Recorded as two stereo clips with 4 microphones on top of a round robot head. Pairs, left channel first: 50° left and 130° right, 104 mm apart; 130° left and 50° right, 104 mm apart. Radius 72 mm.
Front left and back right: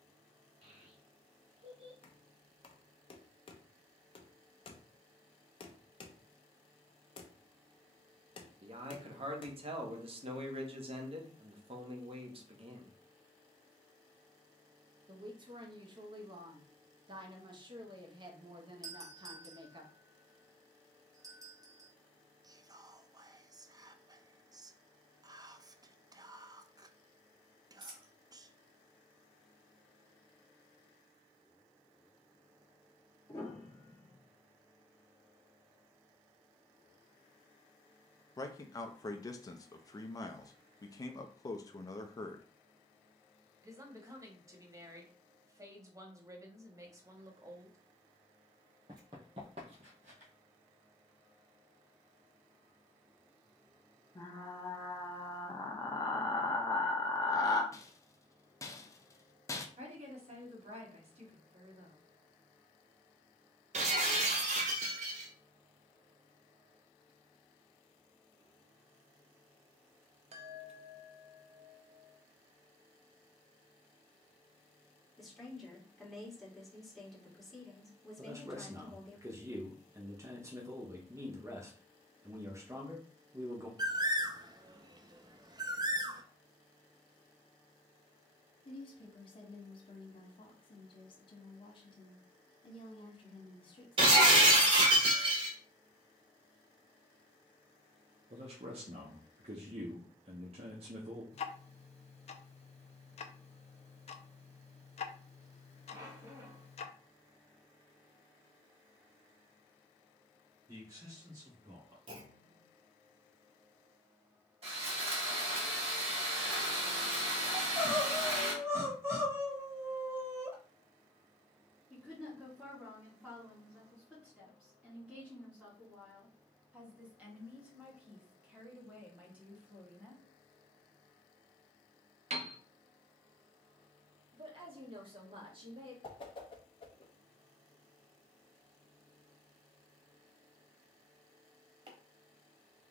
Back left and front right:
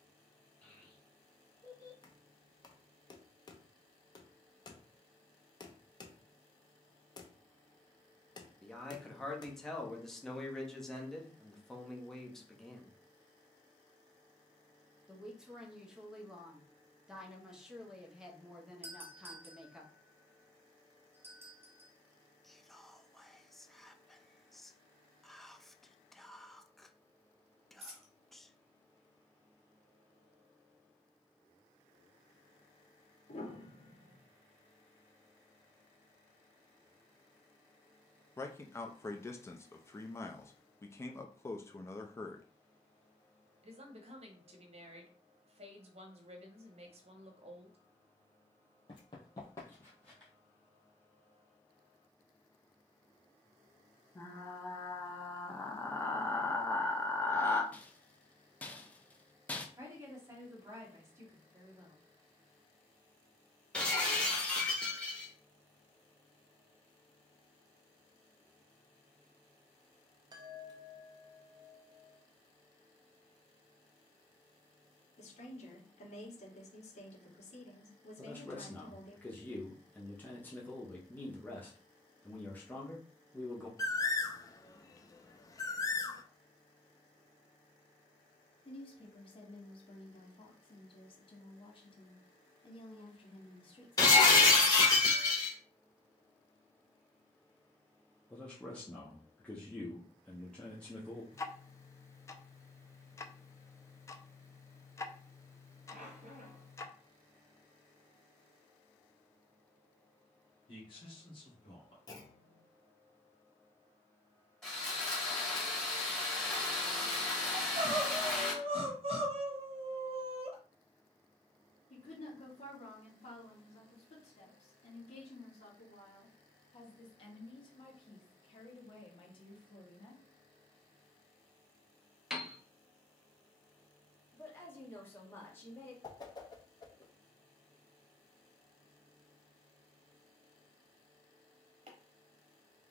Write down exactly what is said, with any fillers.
The eye could hardly tell where the snowy ridges ended and the foaming waves began. The weeks were unusually long. Dinah must surely have had more than enough time to make up. It always happens after dark, don't. Striking out for a distance of three miles, we came up close to another herd. It is unbecoming to be married. Fades one's ribbons and makes one look old. Try to get a sight of the bride by stooping very low. The stranger, amazed at this new stage of the proceedings, was well, very inclined to hold it. Because you and Lieutenant Smith Oldwick need the rest, and when you are stronger, we will go. The newspaper said Min was burned by Fox images of General Washington and yelling after him in the streets. Let us rest now, because you and Lieutenant Smith Oldwick. The existence of God. He could not go far wrong in following his uncle's footsteps and engaging himself a while. Has this enemy to my peace carried away my dear Florina? But as you know so much, you may...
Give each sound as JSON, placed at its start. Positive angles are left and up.
{"t": 0.6, "sound": "a child speaking", "azimuth_deg": -155, "distance_m": 2.5}
{"t": 2.0, "sound": "knocking", "azimuth_deg": 85, "distance_m": 0.8}
{"t": 8.6, "sound": "a man speaking", "azimuth_deg": -145, "distance_m": 1.2}
{"t": 15.1, "sound": "a woman speaking", "azimuth_deg": -130, "distance_m": 1.2}
{"t": 18.8, "sound": "a doorbell", "azimuth_deg": -105, "distance_m": 1.3}
{"t": 22.4, "sound": "whispering", "azimuth_deg": -145, "distance_m": 0.5}
{"t": 27.8, "sound": "a dropped coin", "azimuth_deg": -80, "distance_m": 1.6}
{"t": 33.3, "sound": "a piano", "azimuth_deg": 115, "distance_m": 1.6}
{"t": 38.4, "sound": "a man speaking", "azimuth_deg": 80, "distance_m": 0.6}
{"t": 43.6, "sound": "a woman speaking", "azimuth_deg": -70, "distance_m": 1.2}
{"t": 48.9, "sound": "running footsteps", "azimuth_deg": 175, "distance_m": 1.6}
{"t": 54.1, "sound": "frying", "azimuth_deg": 75, "distance_m": 1.1}
{"t": 57.7, "sound": "a rattle", "azimuth_deg": 65, "distance_m": 0.8}
{"t": 59.8, "sound": "a woman speaking", "azimuth_deg": -115, "distance_m": 1.8}
{"t": 63.7, "sound": "breaking glass", "azimuth_deg": -150, "distance_m": 1.0}
{"t": 70.3, "sound": "a chime", "azimuth_deg": -105, "distance_m": 0.7}
{"t": 75.2, "sound": "a woman speaking", "azimuth_deg": 140, "distance_m": 2.0}
{"t": 78.2, "sound": "a man speaking", "azimuth_deg": -170, "distance_m": 1.2}
{"t": 83.8, "sound": "a bird", "azimuth_deg": -175, "distance_m": 0.6}
{"t": 88.7, "sound": "a woman speaking", "azimuth_deg": 90, "distance_m": 1.6}
{"t": 94.0, "sound": "breaking glass", "azimuth_deg": -170, "distance_m": 1.5}
{"t": 98.3, "sound": "a man speaking", "azimuth_deg": -150, "distance_m": 1.0}
{"t": 101.3, "sound": "ticking", "azimuth_deg": 65, "distance_m": 0.6}
{"t": 105.9, "sound": "a squeak", "azimuth_deg": -70, "distance_m": 1.5}
{"t": 110.7, "sound": "a man speaking", "azimuth_deg": 170, "distance_m": 1.8}
{"t": 112.1, "sound": "a clunk", "azimuth_deg": -170, "distance_m": 1.1}
{"t": 114.6, "sound": "sawing", "azimuth_deg": -145, "distance_m": 2.5}
{"t": 117.5, "sound": "crying", "azimuth_deg": -65, "distance_m": 1.3}
{"t": 121.9, "sound": "a woman speaking", "azimuth_deg": 145, "distance_m": 2.0}
{"t": 126.7, "sound": "a woman speaking", "azimuth_deg": 155, "distance_m": 1.6}
{"t": 132.3, "sound": "a piano", "azimuth_deg": -135, "distance_m": 1.0}
{"t": 134.3, "sound": "a woman speaking", "azimuth_deg": -160, "distance_m": 1.7}
{"t": 136.0, "sound": "a whoosh", "azimuth_deg": 85, "distance_m": 0.9}
{"t": 141.9, "sound": "chopping", "azimuth_deg": -90, "distance_m": 1.0}